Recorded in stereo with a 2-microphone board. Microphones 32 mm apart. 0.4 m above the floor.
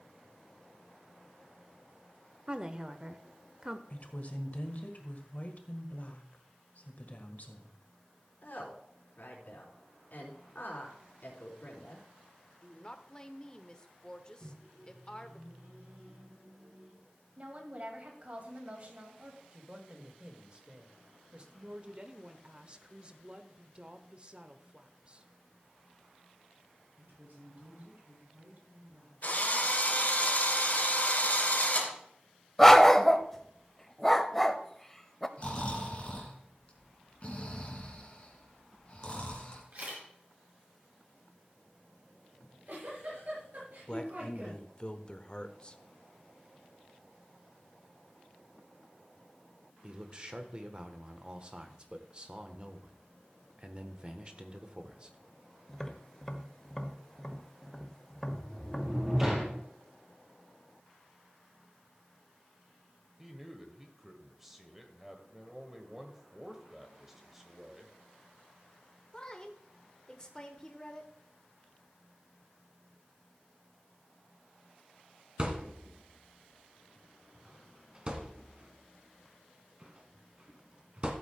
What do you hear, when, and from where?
2.5 s a woman speaking: 25° right (ahead or behind), 0.9 m
3.9 s a woman speaking: 50° left (ahead or behind), 1.6 m
8.4 s a woman speaking: 65° left (ahead or behind), 4 m
12.6 s a woman speaking: 25° left (ahead or behind), 1.0 m
14.4 s a microwave: 55° right (ahead or behind), 5 m
17.4 s a woman speaking: 45° right (ahead or behind), 2.5 m
19.5 s a man speaking: 30° right (ahead or behind), 1.7 m
21.6 s a woman speaking: 30° right (ahead or behind), 1.0 m
27.0 s a woman speaking: 70° right (ahead or behind), 6 m
29.2 s a drill: 50° left (ahead or behind), 3.5 m
32.6 s a dog barking: 10° left (ahead or behind), 0.7 m
35.4 s snoring: 35° left (ahead or behind), 2.5 m
39.7 s a camera shutter: 50° right (ahead or behind), 5.5 m
42.4 s a giggle: 60° right (ahead or behind), 6 m
43.9 s a man speaking: 30° left (ahead or behind), 0.8 m
49.8 s a man speaking: 30° right (ahead or behind), 1.2 m
55.7 s tapping: 15° left (ahead or behind), 1.2 m
58.3 s a sliding door: 15° right (ahead or behind), 2.5 m
63.2 s a man speaking: 10° right (ahead or behind), 1.3 m
69.1 s a woman speaking: 25° left (ahead or behind), 1.1 m
75.4 s a thud: 30° right (ahead or behind), 1.9 m